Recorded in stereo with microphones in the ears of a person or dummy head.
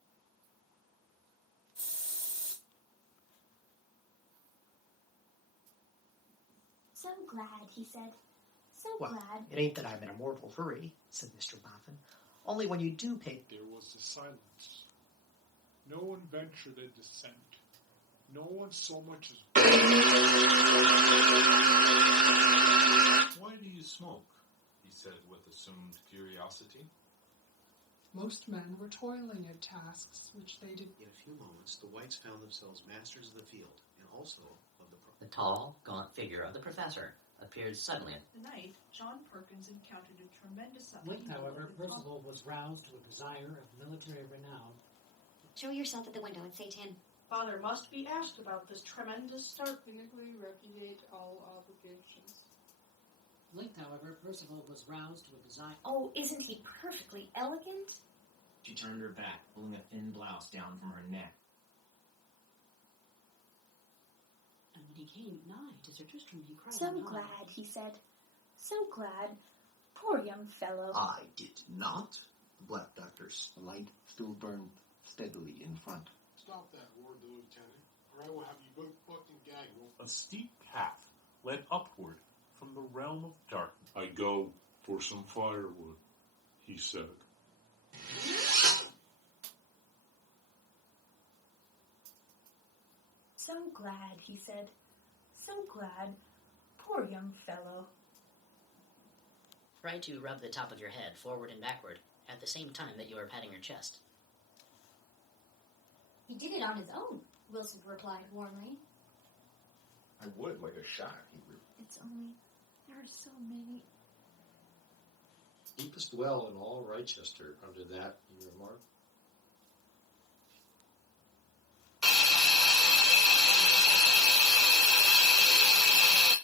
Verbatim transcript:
So glad, he said. So well, glad. It ain't that I'm in a mortal hurry, said Mister Boffin. Only when you do pay... There was a silence. No one ventured a dissent. No one so much as... Why do you smoke? He said with assumed curiosity. Most men were toiling at tasks which they did... In a few moments, the whites found themselves masters of the field, and also of the... Pro- the tall, gaunt figure of the professor appeared suddenly. The night, John Perkins encountered a tremendous... Late, however, Percival was roused to a desire of military renown. Show yourself at the window and say to him, Father must be asked about this tremendous start. Cynically repudiate all obligations. Late, however, Percival was roused to a desire... Oh, isn't he perfectly elegant? She turned her back, pulling a thin blouse down from her neck. And when he came nigh to Sir Tristram, he cried... So glad, he said. So glad. Poor young fellow. I did not. The Black Doctor's light still burned steadily in front. Stop that, roared the lieutenant, or I will have you both plucked and gagged. A steep path led upward from the realm of darkness. I go for some firewood, he said. So glad, he said. So glad. Poor young fellow. Try to rub the top of your head forward and backward at the same time that you are patting your chest. He did it on his own, Wilson replied warmly. I would, like a shot, he would. It's only, there are so many. Deepest well in all Rochester, under that, he remarked.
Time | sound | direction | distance
1.8 | a hiss | 10° left (ahead or behind) | 1.7 m
7.0 | a woman speaking | 20° right (ahead or behind) | 0.7 m
9.0 | a man speaking | centre (ahead or behind) | 0.7 m
13.5 | a man speaking | 45° right (ahead or behind) | 0.6 m
19.6 | a blender | 40° right (ahead or behind) | 0.5 m
23.3 | a man speaking | 10° left (ahead or behind) | 0.7 m
28.1 | a woman speaking | 35° left (ahead or behind) | 1.2 m
31.0 | a man speaking | 55° right (ahead or behind) | 0.6 m
35.2 | a man speaking | 60° right (ahead or behind) | 0.8 m
38.3 | a woman speaking | 55° left (ahead or behind) | 1.7 m
41.0 | a man speaking | 10° right (ahead or behind) | 1.4 m
45.6 | a woman speaking | 5° left (ahead or behind) | 0.7 m
47.3 | a woman speaking | 50° left (ahead or behind) | 1.5 m
49.9 | a woman speaking | 25° left (ahead or behind) | 1.1 m
53.5 | a man speaking | 50° right (ahead or behind) | 0.7 m
55.8 | a woman speaking | 10° right (ahead or behind) | 1.5 m
58.6 | a man speaking | 20° right (ahead or behind) | 1.2 m
64.7 | a woman speaking | 25° right (ahead or behind) | 0.8 m
66.7 | a woman speaking | 15° right (ahead or behind) | 0.7 m
70.9 | a man speaking | 20° right (ahead or behind) | 0.6 m
73.6 | a man speaking | 15° left (ahead or behind) | 0.9 m
76.4 | a man speaking | 45° left (ahead or behind) | 1.3 m
80.0 | a man speaking | 10° left (ahead or behind) | 0.8 m
84.0 | a man speaking | 35° right (ahead or behind) | 0.5 m
87.9 | a zipper | 50° right (ahead or behind) | 0.7 m
93.4 | a woman speaking | 15° left (ahead or behind) | 1.1 m
99.8 | a man speaking | 5° left (ahead or behind) | 0.7 m
106.3 | a woman speaking | 35° left (ahead or behind) | 1.6 m
110.2 | a man speaking | 15° left (ahead or behind) | 1.4 m
111.8 | a woman speaking | 10° right (ahead or behind) | 0.6 m
115.8 | a man speaking | 30° left (ahead or behind) | 1.4 m
122.0 | a hiss | 5° right (ahead or behind) | 0.7 m